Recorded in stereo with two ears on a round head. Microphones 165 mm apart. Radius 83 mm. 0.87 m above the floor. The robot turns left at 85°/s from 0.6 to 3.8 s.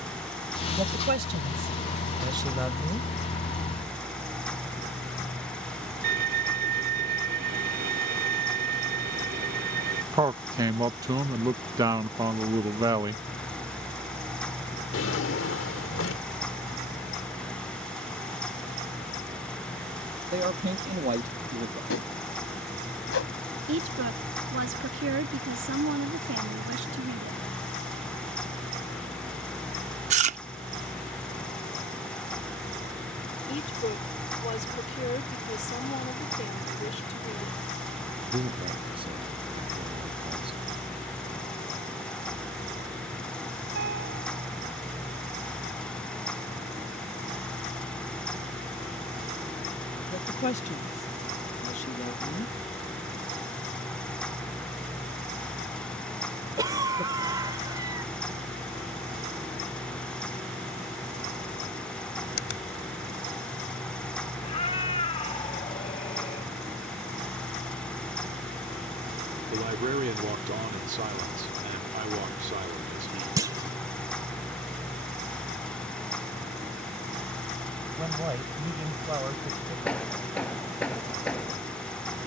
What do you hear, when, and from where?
0.8 s a woman speaking: 20° right; by 3.1 s 140° left
6.0 s a violin: 60° right (ahead or behind)
10.1 s a man speaking: 20° right (ahead or behind)
14.9 s a drawer: 75° left (ahead or behind)
20.3 s a man speaking: 40° right (ahead or behind)
21.9 s a whoosh: 85° left
23.7 s a woman speaking: 75° right (ahead or behind)
30.1 s chewing: 40° right (ahead or behind)
33.5 s a woman speaking: 40° left (ahead or behind)
38.3 s a man speaking: 30° right (ahead or behind)
43.8 s a piano: 65° right (ahead or behind)
50.1 s a woman speaking: 35° left (ahead or behind)
56.6 s a cough: 20° right (ahead or behind)
62.4 s a finger snap: 60° left (ahead or behind)
64.4 s a cat meowing: 35° left (ahead or behind)
69.5 s a man speaking: 45° right (ahead or behind)
73.4 s a clunk: 20° right (ahead or behind)
78.0 s a man speaking: 15° right (ahead or behind)
79.8 s hammering: 5° left (ahead or behind)